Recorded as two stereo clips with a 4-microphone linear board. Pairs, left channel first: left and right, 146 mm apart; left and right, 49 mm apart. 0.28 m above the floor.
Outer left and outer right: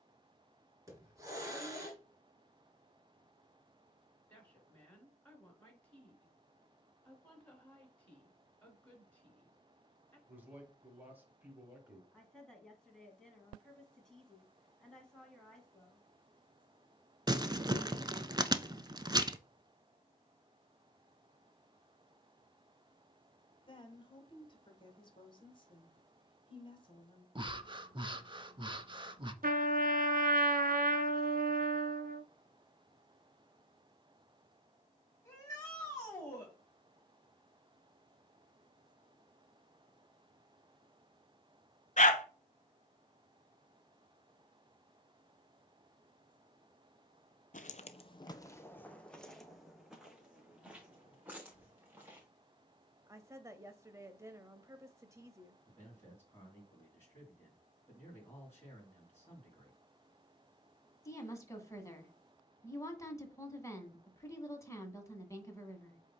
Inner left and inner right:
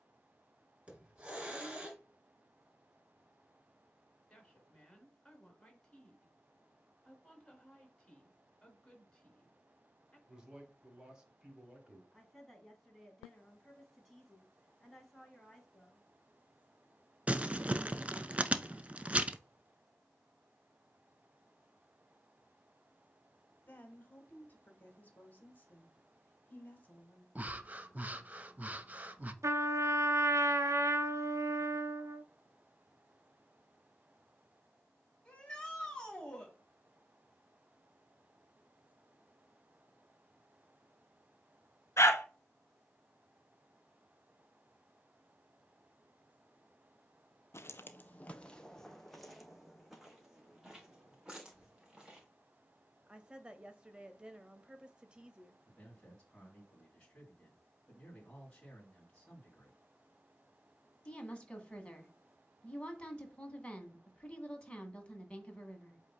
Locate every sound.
0.9 s a hiss: 20° right (ahead or behind), 1.9 m
4.3 s a woman speaking: 10° left (ahead or behind), 3.5 m
10.3 s a man speaking: 15° right (ahead or behind), 2.0 m
12.1 s a woman speaking: 5° left (ahead or behind), 2.0 m
17.3 s crumpling: 30° right (ahead or behind), 0.5 m
23.7 s a woman speaking: 35° left (ahead or behind), 1.9 m
27.4 s breathing: 35° right (ahead or behind), 0.6 m
29.4 s a trumpet: 80° right, 0.6 m
35.2 s a shout: 20° left (ahead or behind), 2 m
42.0 s a dog barking: 60° left (ahead or behind), 1.0 m
47.5 s footsteps: 60° left (ahead or behind), 0.6 m; by 52.3 s 15° right (ahead or behind), 2.5 m
53.1 s a woman speaking: 20° right (ahead or behind), 0.9 m
55.7 s a man speaking: 15° left (ahead or behind), 2.5 m
61.0 s a woman speaking: 20° left (ahead or behind), 1.9 m